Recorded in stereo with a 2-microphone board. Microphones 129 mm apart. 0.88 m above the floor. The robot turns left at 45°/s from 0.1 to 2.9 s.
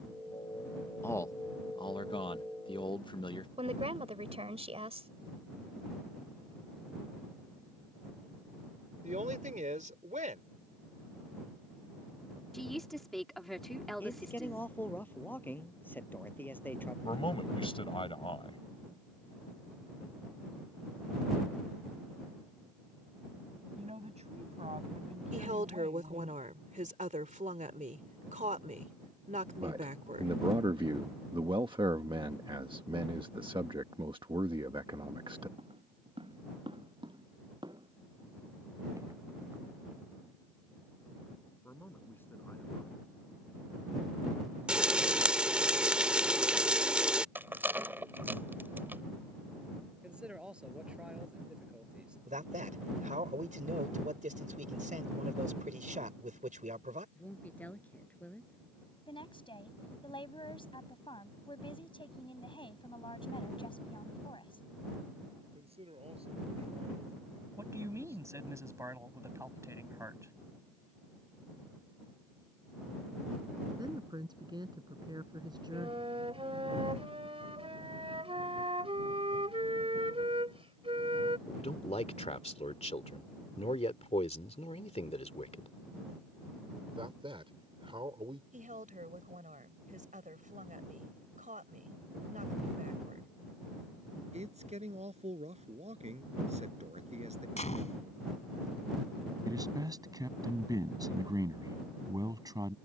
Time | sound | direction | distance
1.0 | a man speaking | 150° left | ?
3.6 | a woman speaking | 50° right (ahead or behind) | ?
9.0 | a woman speaking | 75° right (ahead or behind) | ?
12.5 | a woman speaking | centre (ahead or behind) | ?
14.0 | a man speaking | 15° left (ahead or behind) | ?
17.1 | a man speaking | 45° left (ahead or behind) | ?
23.8 | a woman speaking | 55° right (ahead or behind) | ?
25.3 | a woman speaking | 70° right (ahead or behind) | ?
29.6 | a man speaking | 40° right (ahead or behind) | ?
35.6 | footsteps | 45° right (ahead or behind) | ?
41.6 | a man speaking | 15° left (ahead or behind) | ?
44.7 | frying | 10° right (ahead or behind) | ?
47.4 | a rattle | 15° right (ahead or behind) | ?
50.0 | a man speaking | 10° right (ahead or behind) | ?
52.3 | a man speaking | 80° right | ?
57.1 | a woman speaking | 10° left (ahead or behind) | ?
59.1 | a woman speaking | 40° left (ahead or behind) | ?
65.5 | a man speaking | 50° right (ahead or behind) | ?
67.6 | a man speaking | 20° right (ahead or behind) | ?
73.8 | a woman speaking | 35° right (ahead or behind) | ?
75.7 | a flute | 45° right (ahead or behind) | ?
81.5 | a man speaking | 55° left (ahead or behind) | ?
86.9 | a man speaking | 45° right (ahead or behind) | ?
88.5 | a woman speaking | 80° right | ?
94.3 | a man speaking | 60° right (ahead or behind) | ?
97.6 | a gunshot | 60° left (ahead or behind) | ?
99.5 | a man speaking | 30° right (ahead or behind) | ?